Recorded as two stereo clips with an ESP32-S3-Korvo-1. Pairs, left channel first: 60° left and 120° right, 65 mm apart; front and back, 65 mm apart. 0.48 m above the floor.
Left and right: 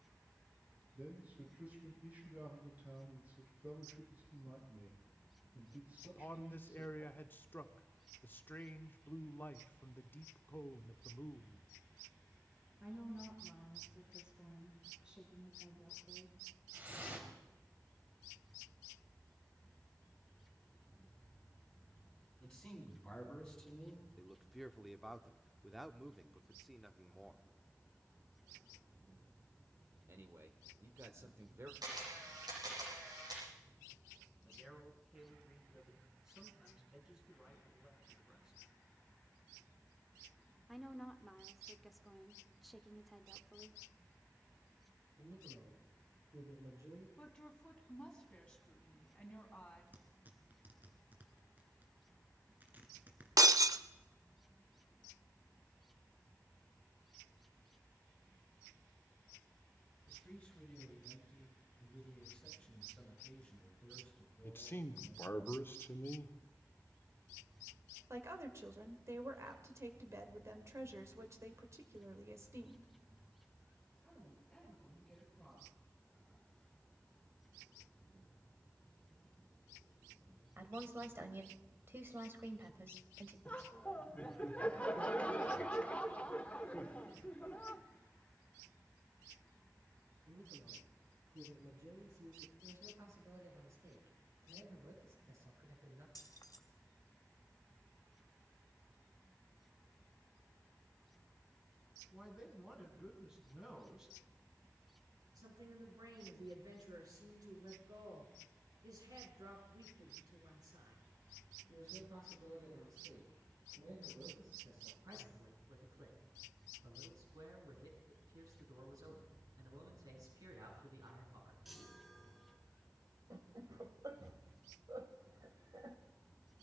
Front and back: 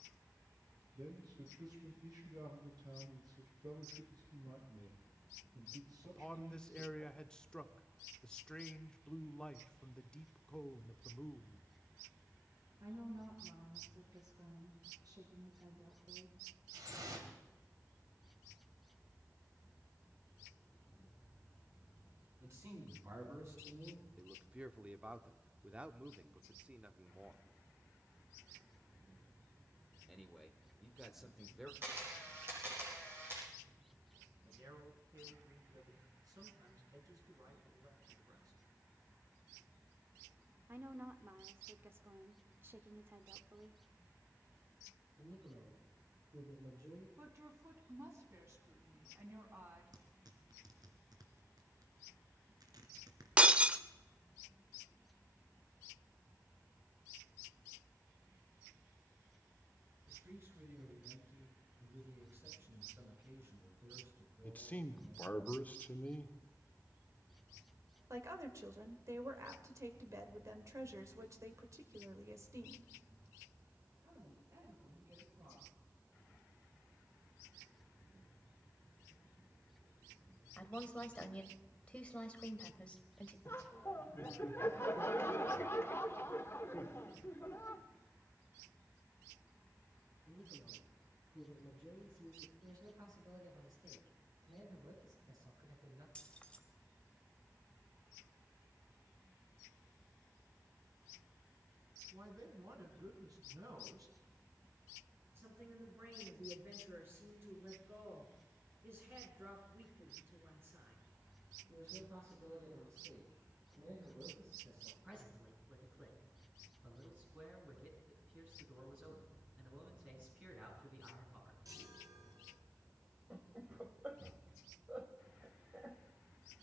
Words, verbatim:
Then Sir Tristram issued out of the town with such fellowship as he might name, and did such on this area had struck the strange blue light from the deep cone of the moon. I know not, Miles, said Gascoigne, shaking his head doubtfully. It seemed barbarous to me. They looked fearfully about them, without moving, but could see nothing more. Anyway, you've got something very... A narrow, pale green ribbon sometimes edges to right or left of the breast. I know not, Miles, said Gascoigne, shaking his head doubtfully. Foot your foot must bear scrutiny, and your eye. The streets were nearly empty, and with the exception of some occasional burst of... It seemed barbarous to me. Like other children, they were apt to take to bed with them treasures which they particularly esteemed. How did everyone get across? Add one sliced onion, two sliced green peppers, and two... There's no possibility of a mistake. Men who wrote this epistle could have been nothing. Why, then, what in goodness knows? Something in the brain of the adventurer seemed to let go. His head dropped weakly to one side. There was no possibility of a mistake. The man who wrote this epistle... Presently, with a click, a little square wicket that pierced the door was opened, and a woman's face peered out through the iron bar.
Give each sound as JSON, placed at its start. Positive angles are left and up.
{"t": 0.9, "sound": "a man speaking", "azimuth_deg": 180, "distance_m": 7.0}
{"t": 6.0, "sound": "a man speaking", "azimuth_deg": 65, "distance_m": 0.9}
{"t": 12.8, "sound": "a woman speaking", "azimuth_deg": 165, "distance_m": 6.5}
{"t": 16.7, "sound": "dripping", "azimuth_deg": 180, "distance_m": 3.0}
{"t": 22.4, "sound": "a man speaking", "azimuth_deg": 140, "distance_m": 4.5}
{"t": 24.2, "sound": "a man speaking", "azimuth_deg": 150, "distance_m": 0.7}
{"t": 30.1, "sound": "a man speaking", "azimuth_deg": -95, "distance_m": 1.2}
{"t": 31.8, "sound": "a camera shutter", "azimuth_deg": -125, "distance_m": 6.5}
{"t": 34.5, "sound": "a man speaking", "azimuth_deg": 160, "distance_m": 4.5}
{"t": 40.7, "sound": "a woman speaking", "azimuth_deg": 150, "distance_m": 1.0}
{"t": 45.2, "sound": "a man speaking", "azimuth_deg": -160, "distance_m": 5.0}
{"t": 47.2, "sound": "a woman speaking", "azimuth_deg": 135, "distance_m": 3.0}
{"t": 49.9, "sound": "tearing paper", "azimuth_deg": 180, "distance_m": 1.9}
{"t": 53.4, "sound": "breaking glass", "azimuth_deg": -105, "distance_m": 0.6}
{"t": 60.1, "sound": "a man speaking", "azimuth_deg": 135, "distance_m": 6.0}
{"t": 64.4, "sound": "a man speaking", "azimuth_deg": 45, "distance_m": 1.0}
{"t": 68.1, "sound": "a woman speaking", "azimuth_deg": -150, "distance_m": 1.9}
{"t": 74.0, "sound": "a woman speaking", "azimuth_deg": 145, "distance_m": 8.5}
{"t": 80.6, "sound": "a woman speaking", "azimuth_deg": -70, "distance_m": 2.0}
{"t": 83.5, "sound": "laughter", "azimuth_deg": 5, "distance_m": 1.6}
{"t": 90.3, "sound": "a man speaking", "azimuth_deg": -105, "distance_m": 4.5}
{"t": 92.6, "sound": "a man speaking", "azimuth_deg": -160, "distance_m": 6.5}
{"t": 96.2, "sound": "keys jangling", "azimuth_deg": 75, "distance_m": 1.5}
{"t": 102.1, "sound": "a man speaking", "azimuth_deg": 160, "distance_m": 4.0}
{"t": 105.3, "sound": "a woman speaking", "azimuth_deg": -125, "distance_m": 6.5}
{"t": 111.7, "sound": "a man speaking", "azimuth_deg": -140, "distance_m": 8.5}
{"t": 115.0, "sound": "a man speaking", "azimuth_deg": -115, "distance_m": 6.0}
{"t": 121.7, "sound": "a chime", "azimuth_deg": 155, "distance_m": 3.0}
{"t": 123.3, "sound": "laughter", "azimuth_deg": -110, "distance_m": 2.0}